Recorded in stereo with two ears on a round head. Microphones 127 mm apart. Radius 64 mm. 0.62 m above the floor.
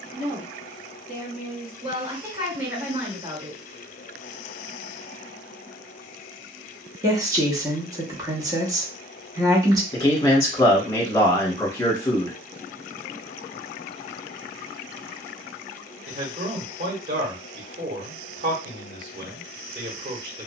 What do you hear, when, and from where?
0.1 s a woman speaking: 40° right (ahead or behind), 1.4 m
1.8 s a woman speaking: 30° right (ahead or behind), 1.9 m
7.0 s a woman speaking: 25° right (ahead or behind), 1.0 m
9.9 s a man speaking: 25° left (ahead or behind), 1.3 m
16.1 s a man speaking: 60° right (ahead or behind), 1.3 m